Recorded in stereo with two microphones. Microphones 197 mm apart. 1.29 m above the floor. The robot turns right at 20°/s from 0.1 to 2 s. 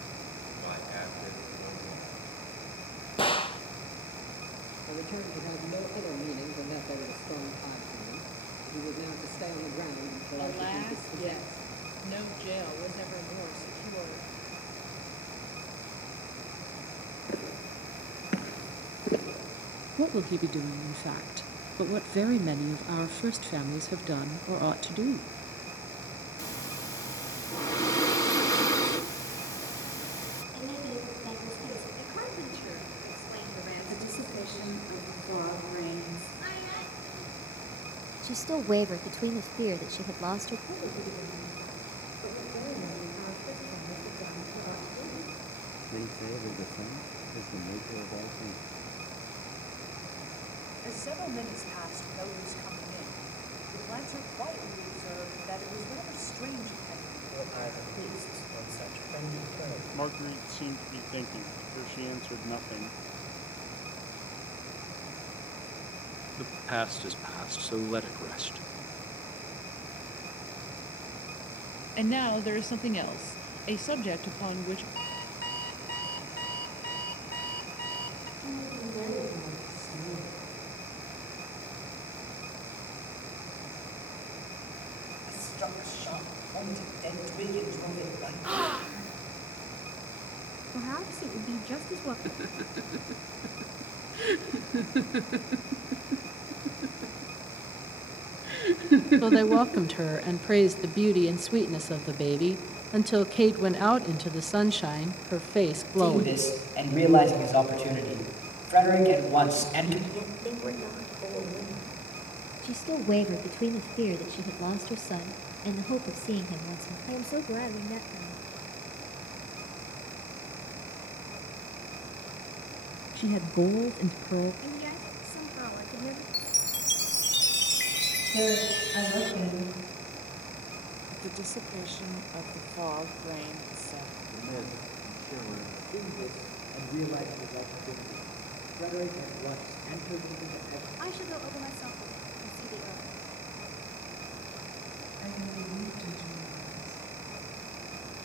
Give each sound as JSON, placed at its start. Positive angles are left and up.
{"t": 0.6, "sound": "a man speaking", "side_deg": 70, "distance_m": 6.0}
{"t": 3.2, "sound": "a gunshot", "side_deg": 25, "distance_m": 0.7}
{"t": 4.9, "sound": "a man speaking", "side_deg": 45, "distance_m": 2.0}
{"t": 10.4, "sound": "a woman speaking", "side_deg": 45, "distance_m": 1.8}
{"t": 17.3, "sound": "footsteps", "side_deg": 70, "distance_m": 4.5}
{"t": 20.0, "sound": "a woman speaking", "side_deg": -70, "distance_m": 0.6}
{"t": 26.4, "sound": "breathing", "side_deg": 15, "distance_m": 1.3}
{"t": 30.5, "sound": "a woman speaking", "side_deg": 20, "distance_m": 9.5}
{"t": 32.0, "sound": "a woman speaking", "side_deg": 85, "distance_m": 4.5}
{"t": 33.8, "sound": "a woman speaking", "side_deg": 85, "distance_m": 3.5}
{"t": 36.4, "sound": "a child speaking", "side_deg": 55, "distance_m": 2.5}
{"t": 38.2, "sound": "a woman speaking", "side_deg": -15, "distance_m": 0.5}
{"t": 40.7, "sound": "a woman speaking", "side_deg": 75, "distance_m": 4.5}
{"t": 45.9, "sound": "a man speaking", "side_deg": 50, "distance_m": 0.8}
{"t": 50.8, "sound": "a woman speaking", "side_deg": 15, "distance_m": 3.0}
{"t": 57.3, "sound": "a man speaking", "side_deg": 45, "distance_m": 5.0}
{"t": 59.9, "sound": "a man speaking", "side_deg": 30, "distance_m": 0.6}
{"t": 66.4, "sound": "a man speaking", "side_deg": -5, "distance_m": 0.8}
{"t": 72.0, "sound": "a woman speaking", "side_deg": 40, "distance_m": 0.8}
{"t": 75.0, "sound": "an alarm clock", "side_deg": 55, "distance_m": 1.5}
{"t": 78.4, "sound": "a woman speaking", "side_deg": 15, "distance_m": 4.5}
{"t": 85.3, "sound": "a man speaking", "side_deg": 40, "distance_m": 8.0}
{"t": 88.4, "sound": "a gasp", "side_deg": -5, "distance_m": 0.5}
{"t": 90.7, "sound": "a woman speaking", "side_deg": 0, "distance_m": 1.3}
{"t": 92.2, "sound": "laughter", "side_deg": -65, "distance_m": 0.8}
{"t": 99.2, "sound": "a woman speaking", "side_deg": 0, "distance_m": 0.9}
{"t": 106.0, "sound": "a man speaking", "side_deg": 40, "distance_m": 8.0}
{"t": 110.1, "sound": "a woman speaking", "side_deg": 30, "distance_m": 6.0}
{"t": 112.6, "sound": "a woman speaking", "side_deg": 40, "distance_m": 1.2}
{"t": 117.1, "sound": "a woman speaking", "side_deg": 50, "distance_m": 0.8}
{"t": 123.2, "sound": "a woman speaking", "side_deg": 70, "distance_m": 0.6}
{"t": 124.6, "sound": "a woman speaking", "side_deg": 75, "distance_m": 2.5}
{"t": 126.3, "sound": "a chime", "side_deg": 70, "distance_m": 1.1}
{"t": 128.3, "sound": "a woman speaking", "side_deg": 65, "distance_m": 8.5}
{"t": 131.1, "sound": "a woman speaking", "side_deg": -35, "distance_m": 1.2}
{"t": 134.3, "sound": "a man speaking", "side_deg": 20, "distance_m": 3.0}
{"t": 135.9, "sound": "a man speaking", "side_deg": 80, "distance_m": 3.0}
{"t": 141.0, "sound": "a woman speaking", "side_deg": 20, "distance_m": 2.5}
{"t": 145.2, "sound": "a woman speaking", "side_deg": 65, "distance_m": 9.5}